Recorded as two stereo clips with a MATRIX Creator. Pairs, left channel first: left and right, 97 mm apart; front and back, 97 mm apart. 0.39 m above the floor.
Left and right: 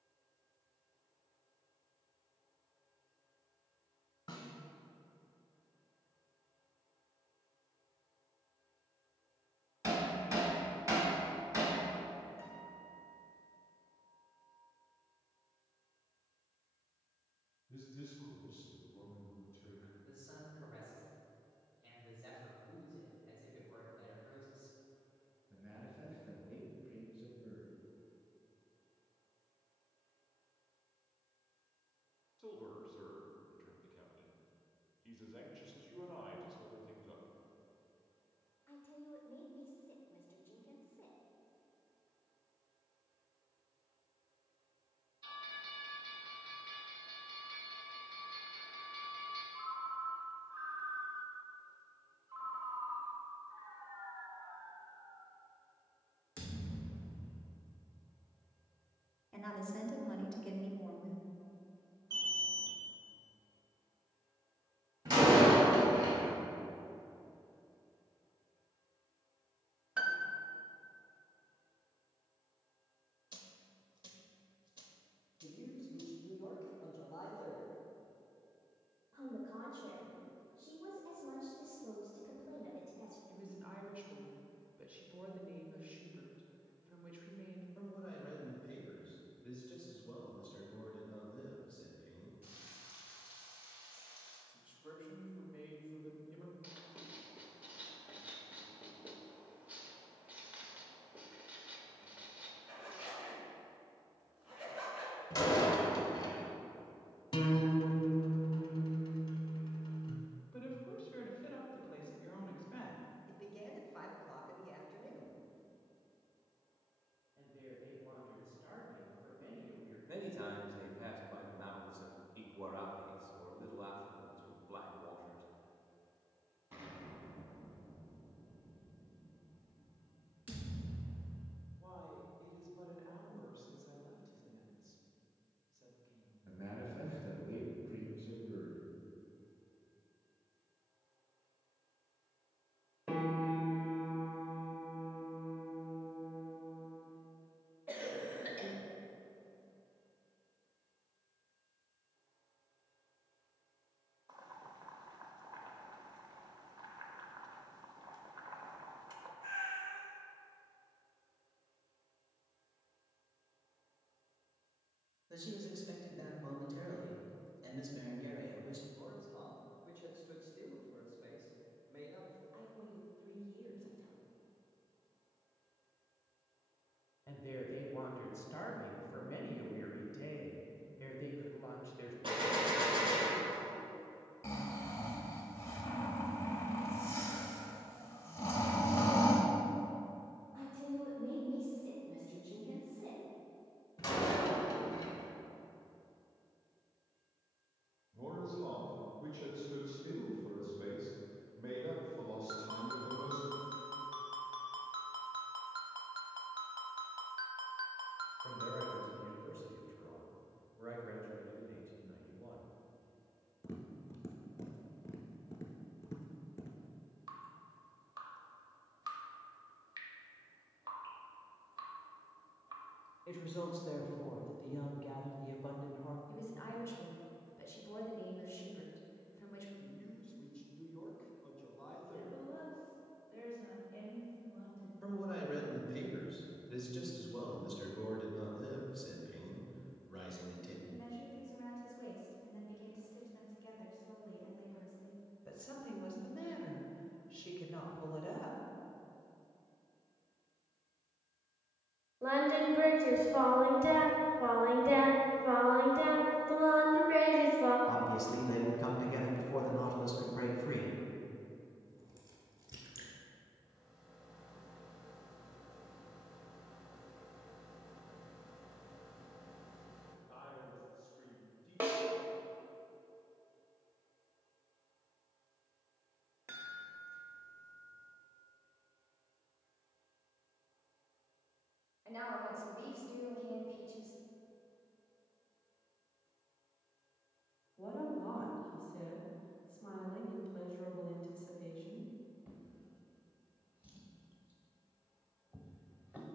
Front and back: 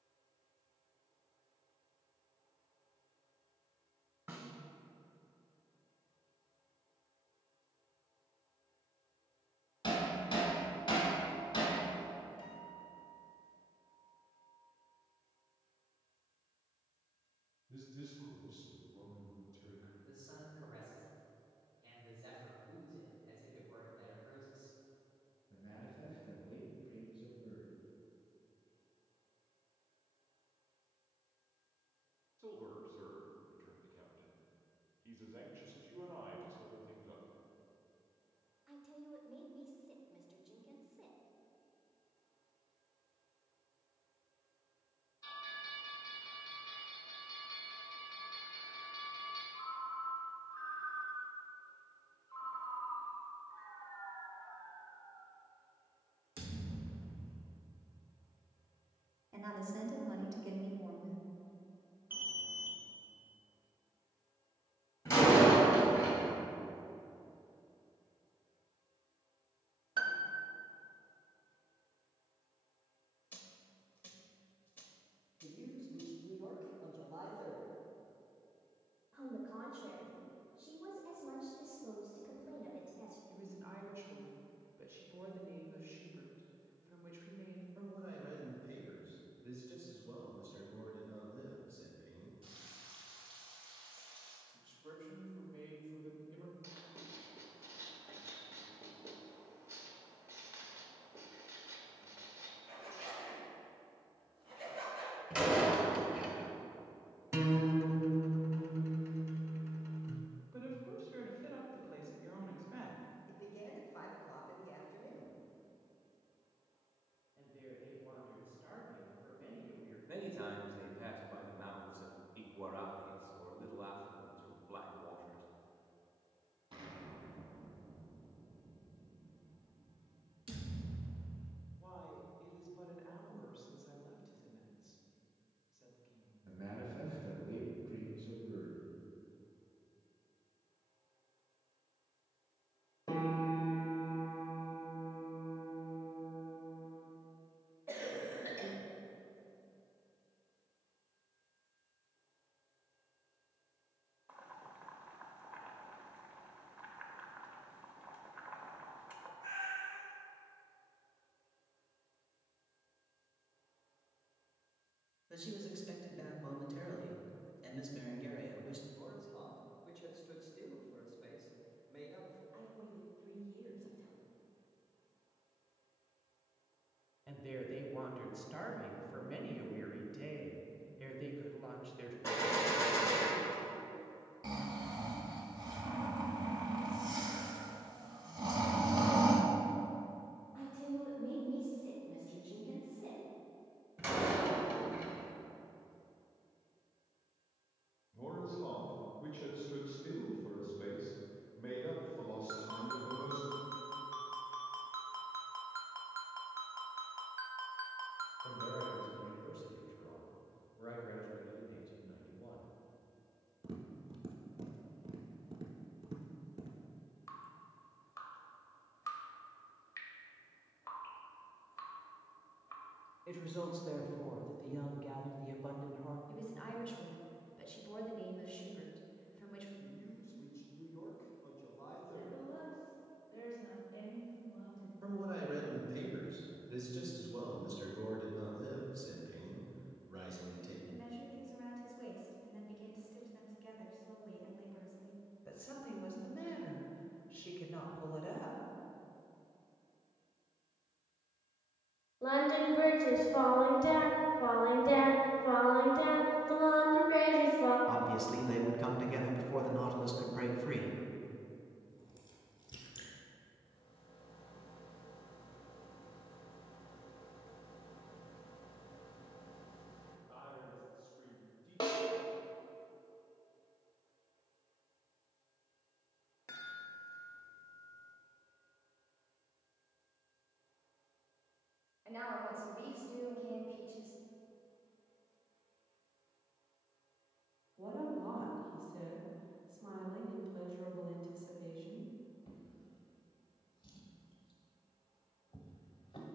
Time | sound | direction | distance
4.3 | a snare drum | 120° left | 1.1 m
9.8 | hammering | 35° right | 1.5 m
12.4 | a guitar | 30° right | 1.3 m
17.7 | a man speaking | 145° left | 1.9 m
20.0 | a man speaking | 160° right | 1.7 m
25.5 | a man speaking | 15° right | 2 m
32.4 | a man speaking | 175° right | 0.9 m
38.7 | a woman speaking | 100° left | 0.8 m
45.2 | a bell | 55° right | 1.7 m
49.5 | a ringtone | 40° right | 1.2 m
56.4 | a thud | 170° left | 2.0 m
59.3 | a woman speaking | 170° left | 0.9 m
62.1 | an alarm | 120° right | 0.7 m
65.0 | a door slam | 55° right | 1.9 m
70.0 | a piano | 165° right | 0.6 m
73.3 | a dropped coin | 70° right | 0.7 m
75.4 | a man speaking | 140° left | 1.6 m
79.1 | a woman speaking | 110° right | 1.0 m
83.3 | a woman speaking | 150° right | 0.9 m
87.8 | a man speaking | 155° left | 1.5 m
92.4 | frying | 160° right | 1.8 m
94.5 | a man speaking | 165° right | 1.4 m
96.6 | writing | 150° right | 0.7 m
102.7 | a zipper | 170° right | 2 m
105.3 | a door slam | 105° left | 0.8 m
107.3 | a guitar | 120° left | 0.8 m
110.5 | a woman speaking | 150° left | 1.4 m
113.3 | a man speaking | 10° left | 0.9 m
117.4 | a woman speaking | 120° right | 1.3 m
120.1 | a man speaking | 130° right | 1.0 m
126.7 | an explosion | 155° right | 1.3 m
130.5 | a thud | 165° right | 2 m
131.8 | a woman speaking | 100° right | 1.2 m
136.4 | a man speaking | 145° right | 1.8 m
143.1 | a piano | 20° right | 1.1 m
147.9 | a cough | 145° right | 1.0 m
154.3 | boiling | 110° right | 0.7 m
159.4 | a cat meowing | 135° right | 2 m
165.3 | a man speaking | 105° right | 1.2 m
168.9 | a man speaking | 95° right | 1.3 m
172.5 | a woman speaking | 135° right | 1.5 m
177.3 | a woman speaking | 85° left | 0.9 m
182.2 | a gunshot | 65° right | 1.6 m
184.4 | snoring | 145° left | 0.8 m
190.5 | a woman speaking | 50° right | 2 m
194.0 | a door slam | 120° left | 1.0 m
198.1 | a man speaking | 65° right | 1.0 m
202.5 | a ringtone | 125° right | 0.7 m
208.4 | a man speaking | 35° right | 1.5 m
213.6 | tapping | 145° left | 0.8 m
217.3 | dripping | 55° right | 0.8 m
223.3 | a woman speaking | 110° left | 0.8 m
226.3 | a woman speaking | 70° left | 1.0 m
229.8 | a man speaking | 20° left | 1.1 m
232.1 | a woman speaking | 45° right | 1.8 m
235.0 | a man speaking | 175° left | 1.4 m
240.8 | a woman speaking | 110° left | 1.4 m
245.4 | a woman speaking | 40° left | 0.9 m
252.2 | singing | 30° right | 0.9 m
257.9 | a man speaking | 85° left | 1.0 m
261.9 | a crack | 40° right | 1.2 m
263.6 | a rattle | 5° right | 0.9 m
270.3 | a man speaking | 175° left | 2 m
271.8 | a snare drum | 25° right | 0.8 m
276.5 | a chime | 40° right | 0.8 m
282.1 | a woman speaking | 130° right | 1.7 m
287.8 | a woman speaking | 165° left | 1.6 m
292.5 | a drawer | 20° right | 1.1 m